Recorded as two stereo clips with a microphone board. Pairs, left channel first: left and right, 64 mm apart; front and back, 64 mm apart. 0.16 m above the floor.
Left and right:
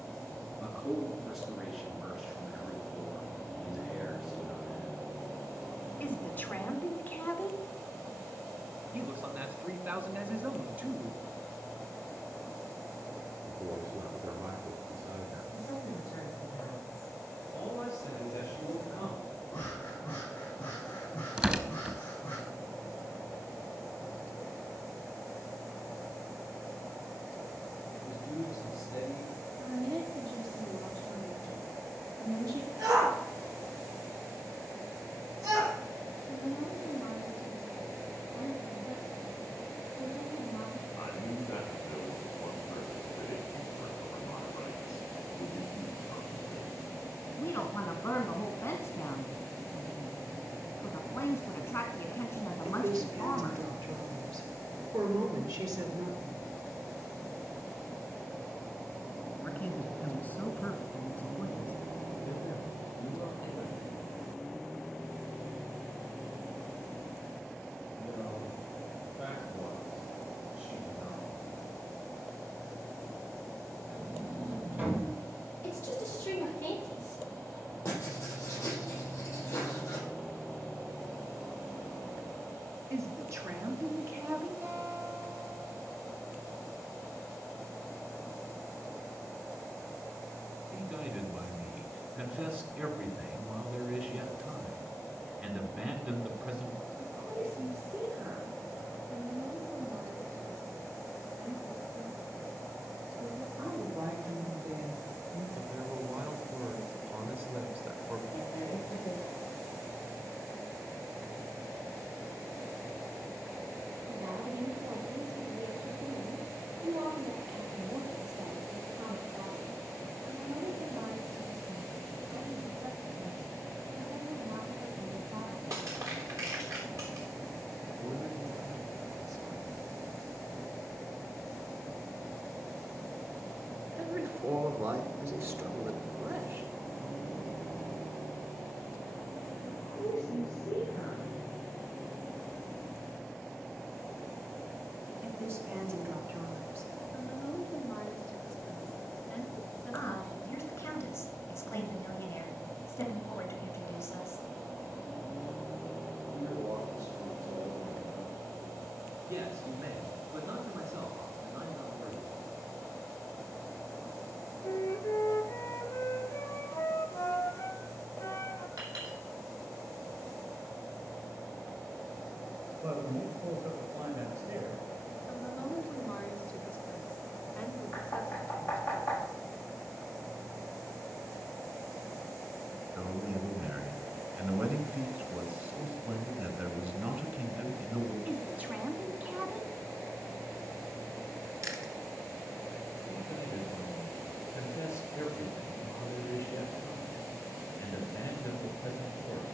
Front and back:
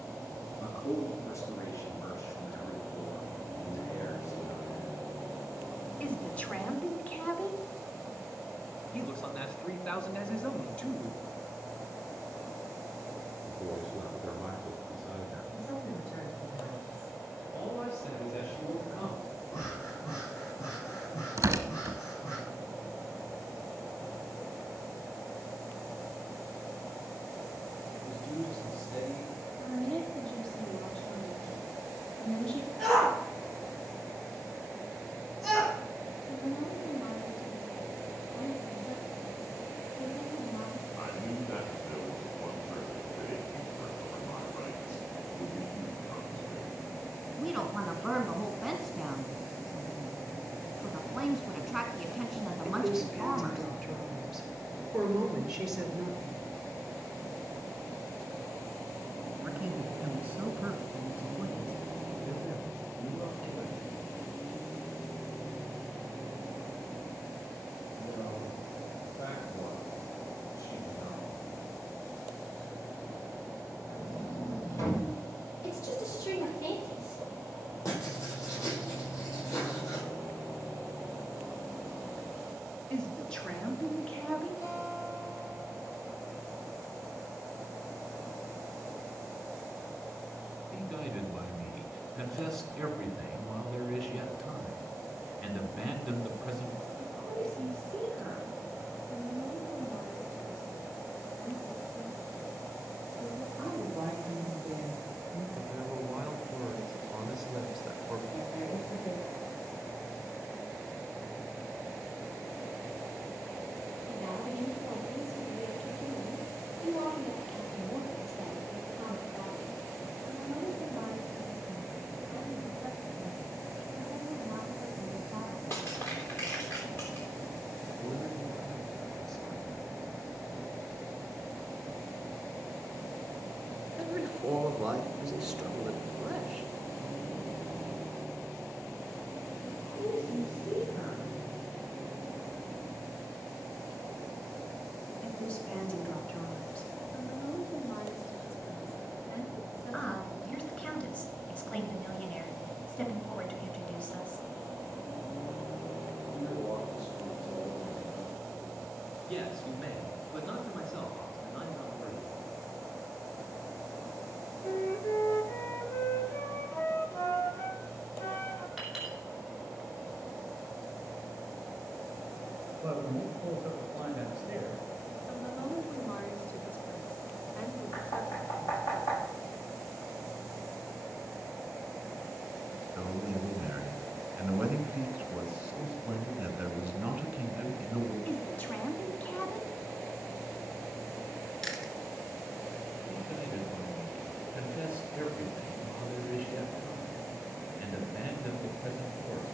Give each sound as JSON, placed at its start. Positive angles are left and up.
{"t": 0.6, "sound": "a man speaking", "azimuth_deg": -5, "distance_m": 1.9}
{"t": 6.0, "sound": "a woman speaking", "azimuth_deg": 50, "distance_m": 1.3}
{"t": 8.9, "sound": "a man speaking", "azimuth_deg": -55, "distance_m": 1.2}
{"t": 13.5, "sound": "a man speaking", "azimuth_deg": -95, "distance_m": 1.7}
{"t": 15.5, "sound": "a woman speaking", "azimuth_deg": 50, "distance_m": 7.5}
{"t": 17.5, "sound": "a man speaking", "azimuth_deg": 50, "distance_m": 4.0}
{"t": 19.5, "sound": "breathing", "azimuth_deg": 30, "distance_m": 8.0}
{"t": 21.4, "sound": "tearing paper", "azimuth_deg": -160, "distance_m": 0.9}
{"t": 27.9, "sound": "a man speaking", "azimuth_deg": 60, "distance_m": 5.0}
{"t": 29.6, "sound": "a woman speaking", "azimuth_deg": -75, "distance_m": 6.0}
{"t": 32.8, "sound": "a shout", "azimuth_deg": -85, "distance_m": 4.0}
{"t": 36.3, "sound": "a woman speaking", "azimuth_deg": 25, "distance_m": 6.0}
{"t": 41.0, "sound": "a man speaking", "azimuth_deg": 55, "distance_m": 7.5}
{"t": 47.4, "sound": "a woman speaking", "azimuth_deg": 90, "distance_m": 1.5}
{"t": 52.6, "sound": "a woman speaking", "azimuth_deg": -100, "distance_m": 2.5}
{"t": 59.4, "sound": "a man speaking", "azimuth_deg": 130, "distance_m": 1.2}
{"t": 62.2, "sound": "a man speaking", "azimuth_deg": 45, "distance_m": 5.5}
{"t": 68.0, "sound": "a man speaking", "azimuth_deg": -15, "distance_m": 4.5}
{"t": 73.9, "sound": "a sliding door", "azimuth_deg": -25, "distance_m": 4.0}
{"t": 75.6, "sound": "a woman speaking", "azimuth_deg": 35, "distance_m": 6.0}
{"t": 77.8, "sound": "writing", "azimuth_deg": 40, "distance_m": 6.0}
{"t": 82.9, "sound": "a woman speaking", "azimuth_deg": -70, "distance_m": 2.0}
{"t": 84.6, "sound": "a guitar", "azimuth_deg": -35, "distance_m": 2.5}
{"t": 90.7, "sound": "a man speaking", "azimuth_deg": -85, "distance_m": 1.6}
{"t": 97.0, "sound": "a woman speaking", "azimuth_deg": -70, "distance_m": 2.0}
{"t": 99.1, "sound": "a woman speaking", "azimuth_deg": -55, "distance_m": 3.0}
{"t": 103.6, "sound": "a woman speaking", "azimuth_deg": -100, "distance_m": 4.5}
{"t": 105.5, "sound": "a man speaking", "azimuth_deg": -105, "distance_m": 1.7}
{"t": 108.3, "sound": "a woman speaking", "azimuth_deg": 45, "distance_m": 7.5}
{"t": 114.1, "sound": "a woman speaking", "azimuth_deg": -85, "distance_m": 4.0}
{"t": 120.2, "sound": "a woman speaking", "azimuth_deg": -115, "distance_m": 4.5}
{"t": 125.7, "sound": "crushing", "azimuth_deg": -50, "distance_m": 4.5}
{"t": 128.0, "sound": "a man speaking", "azimuth_deg": -80, "distance_m": 3.0}
{"t": 133.9, "sound": "a man speaking", "azimuth_deg": -105, "distance_m": 1.4}
{"t": 139.7, "sound": "a woman speaking", "azimuth_deg": 60, "distance_m": 6.5}
{"t": 145.2, "sound": "a woman speaking", "azimuth_deg": -60, "distance_m": 2.5}
{"t": 147.1, "sound": "a woman speaking", "azimuth_deg": 20, "distance_m": 2.5}
{"t": 149.9, "sound": "a woman speaking", "azimuth_deg": 65, "distance_m": 2.0}
{"t": 156.3, "sound": "a man speaking", "azimuth_deg": -95, "distance_m": 5.0}
{"t": 159.2, "sound": "a man speaking", "azimuth_deg": -75, "distance_m": 2.0}
{"t": 164.6, "sound": "a flute", "azimuth_deg": 50, "distance_m": 0.9}
{"t": 168.8, "sound": "a clink", "azimuth_deg": -100, "distance_m": 5.0}
{"t": 172.8, "sound": "a man speaking", "azimuth_deg": -110, "distance_m": 2.5}
{"t": 175.3, "sound": "a woman speaking", "azimuth_deg": 40, "distance_m": 1.4}
{"t": 177.9, "sound": "knocking", "azimuth_deg": 30, "distance_m": 6.5}
{"t": 182.9, "sound": "a man speaking", "azimuth_deg": -120, "distance_m": 1.7}
{"t": 188.2, "sound": "a woman speaking", "azimuth_deg": -40, "distance_m": 1.6}
{"t": 191.6, "sound": "chewing", "azimuth_deg": -80, "distance_m": 1.8}
{"t": 193.1, "sound": "a man speaking", "azimuth_deg": 50, "distance_m": 2.5}